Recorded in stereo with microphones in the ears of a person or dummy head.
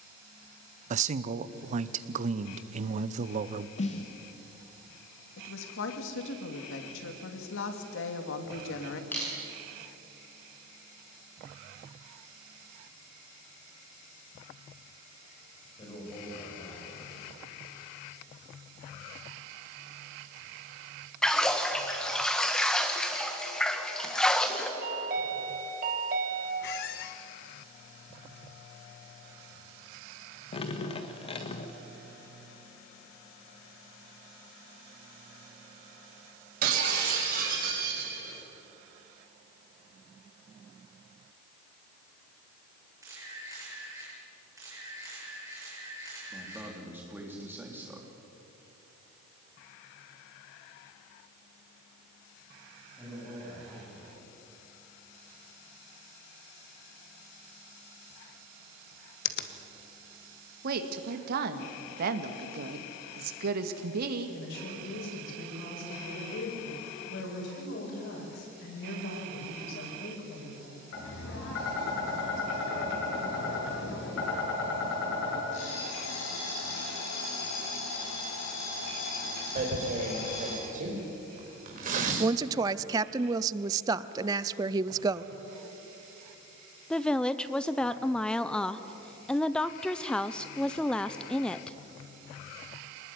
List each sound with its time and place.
0.9 s a man speaking: 45° right (ahead or behind), 0.8 m
3.8 s a snare drum: 35° left (ahead or behind), 1.6 m
5.4 s a woman speaking: 85° left, 2.5 m
9.1 s crushing: 5° left (ahead or behind), 9.5 m
15.8 s a man speaking: 20° left (ahead or behind), 7 m
21.2 s a splash: centre (ahead or behind), 1.6 m
24.8 s a chime: 50° right (ahead or behind), 3 m
26.6 s a squeak: 60° left (ahead or behind), 1.2 m
30.5 s dripping: 30° left (ahead or behind), 1.5 m
36.6 s breaking glass: 55° right (ahead or behind), 5.5 m
43.0 s a camera shutter: 20° right (ahead or behind), 7 m
46.3 s a man speaking: 15° right (ahead or behind), 3.5 m
53.0 s a man speaking: 5° left (ahead or behind), 9.5 m
59.2 s a finger snap: 60° left (ahead or behind), 1.6 m
60.6 s a woman speaking: 60° right (ahead or behind), 1.7 m
64.3 s a woman speaking: 75° left (ahead or behind), 8.5 m
70.9 s tapping: 75° left (ahead or behind), 5.5 m
75.5 s an alarm clock: 80° left, 7.5 m
79.5 s tearing paper: 50° right (ahead or behind), 4.5 m
82.2 s a woman speaking: 20° right (ahead or behind), 0.6 m
86.9 s a woman speaking: 10° left (ahead or behind), 0.6 m